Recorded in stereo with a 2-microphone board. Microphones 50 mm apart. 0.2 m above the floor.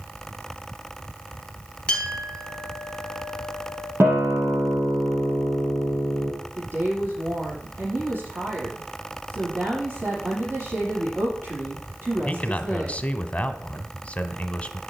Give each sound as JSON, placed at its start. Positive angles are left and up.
{"t": 1.9, "sound": "a clink", "side_deg": 20, "distance_m": 3.0}
{"t": 4.0, "sound": "a guitar", "side_deg": -50, "distance_m": 4.5}
{"t": 6.6, "sound": "a woman speaking", "side_deg": -45, "distance_m": 5.5}
{"t": 12.2, "sound": "a man speaking", "side_deg": 25, "distance_m": 1.2}